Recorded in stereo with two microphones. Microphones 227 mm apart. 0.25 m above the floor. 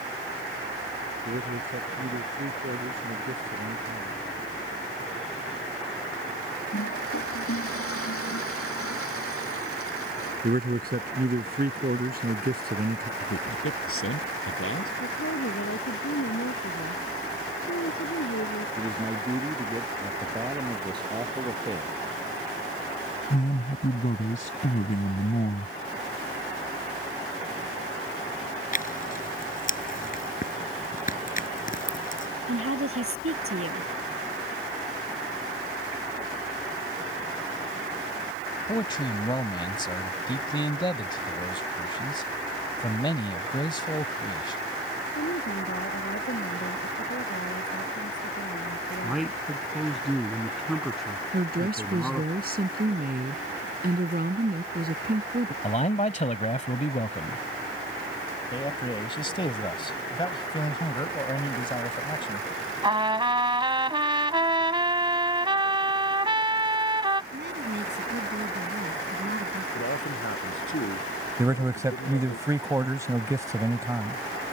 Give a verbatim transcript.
Usually take either three quarters and a fifth at one time. They were to accept either three quarters and a gift at any time. Did you get the cent at last? I told you that I could do no more for them. It is my duty to get at the bottom of this awful affair. My unhappy brother is starving on the moor. And how did he speak to you? Poetry and romance are deeply indebted to the Rosicrucians for many a graceful creation. Light had closed in on the temperature. Her dress was very simply made, and around the neck was a pink ribbon. A line by telegraph will be welcome. Day after day, she stays thus, without feeling hunger or any desire for action. It often happens, too. They were to accept neither free quarters nor gifts of any kind.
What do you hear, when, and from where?
1.2 s a man speaking: 55° right (ahead or behind); by 4.2 s 70° right (ahead or behind)
6.7 s a toilet flushing: 85° left
10.4 s a man speaking: 45° right (ahead or behind)
13.2 s a man speaking: 75° left (ahead or behind)
15.0 s a woman speaking: 75° left (ahead or behind)
18.8 s a man speaking: 20° right (ahead or behind)
23.3 s a man speaking: 35° left (ahead or behind)
28.7 s tearing paper: 40° left (ahead or behind)
32.5 s a woman speaking: 75° right (ahead or behind)
38.7 s a man speaking: 20° left (ahead or behind)
45.1 s a woman speaking: 55° left (ahead or behind)
49.0 s a man speaking: centre (ahead or behind)
51.3 s a woman speaking: 45° right (ahead or behind)
55.6 s a man speaking: 30° left (ahead or behind)
58.5 s a man speaking: 20° left (ahead or behind)
62.8 s a trumpet: 20° right (ahead or behind)
67.3 s a woman speaking: 55° right (ahead or behind)
69.7 s a man speaking: 65° left (ahead or behind)
71.4 s a man speaking: 15° right (ahead or behind)